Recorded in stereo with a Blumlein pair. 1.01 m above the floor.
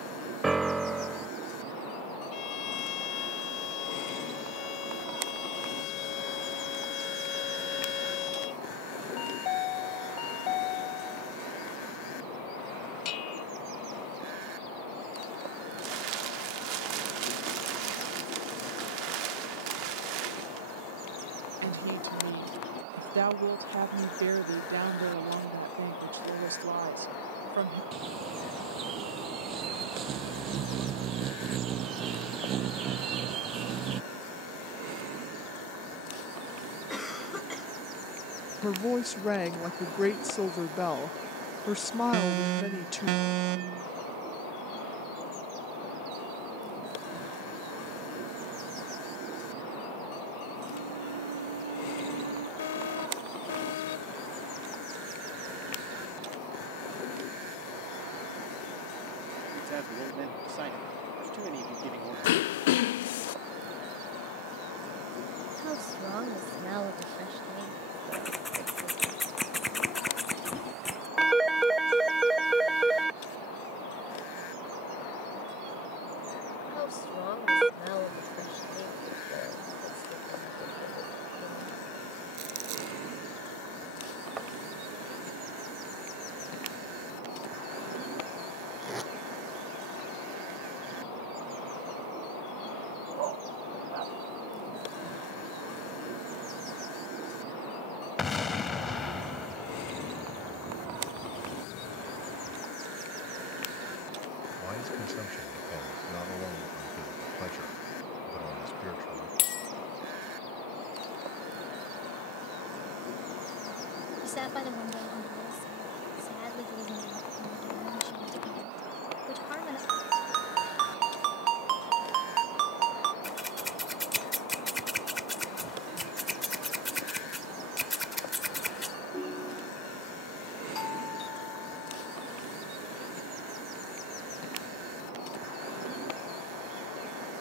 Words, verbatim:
Thou wilt have me bear thee down there along that bank which thereast lies, from him. Her voice rang like a great silver bell. Her smile was many too. There's too many of you giving orders. How strong the smell of the fresh hay. How strong the smell of the fresh hay. Consumption depends not alone on physical pleasure, but on the spiritual. He sat by the window on the hillside, sadly gazing out on the moon-shaded night, which harmonized.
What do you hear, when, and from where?
0.4 s a piano: 15° right
2.3 s a violin: 35° left
9.2 s a chime: 40° left
13.1 s a bell: 35° left
15.8 s crumpling: 40° right
21.6 s a woman speaking: 70° right
27.9 s a bird: 30° right
36.9 s a cough: 5° left
38.6 s a woman speaking: 10° left
42.1 s an alarm: 40° right
50.7 s a flute: 70° right
52.6 s an alarm: 60° left
59.5 s a man speaking: 40° right
62.2 s throat clearing: 55° left
65.6 s a woman speaking: 40° right
68.1 s scissors: straight ahead
71.2 s a phone ringing: 10° right
76.7 s a woman speaking: 50° left
82.3 s crumpling: 40° right
84.4 s a thud: 15° right
88.8 s tape being pulled: 10° right
93.2 s a dog barking: 50° right
98.2 s an explosion: 15° left
104.6 s a man speaking: 10° left
109.4 s a bell: 40° left
114.2 s a woman speaking: 15° left
119.9 s a ringtone: 35° right
123.2 s scissors: straight ahead
129.1 s a ringtone: straight ahead
130.8 s a doorbell: 25° left